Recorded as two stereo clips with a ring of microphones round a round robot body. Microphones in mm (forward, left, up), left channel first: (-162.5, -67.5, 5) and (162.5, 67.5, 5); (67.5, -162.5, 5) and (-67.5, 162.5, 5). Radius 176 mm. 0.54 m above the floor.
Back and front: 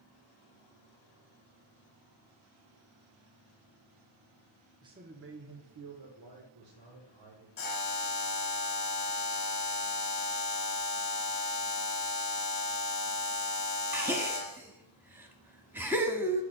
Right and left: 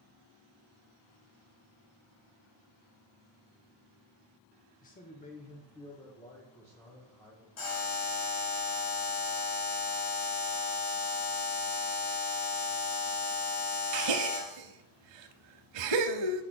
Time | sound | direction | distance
4.8 | a man speaking | 45° right | 0.8 m
7.6 | a buzzer | 95° right | 2.5 m
13.9 | a gasp | 105° left | 0.8 m